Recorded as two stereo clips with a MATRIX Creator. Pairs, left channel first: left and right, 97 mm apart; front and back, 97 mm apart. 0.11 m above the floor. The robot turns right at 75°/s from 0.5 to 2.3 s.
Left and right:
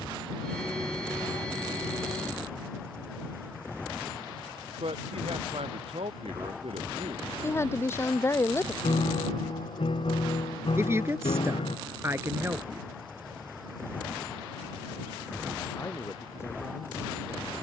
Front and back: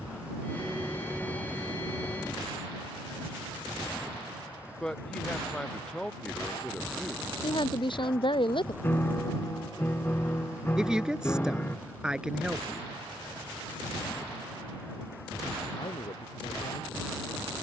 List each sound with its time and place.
4.8 s a man speaking: 85° right
7.4 s a woman speaking: 30° left
8.8 s a piano: 70° left
10.8 s a woman speaking: 105° right
15.8 s a man speaking: 30° left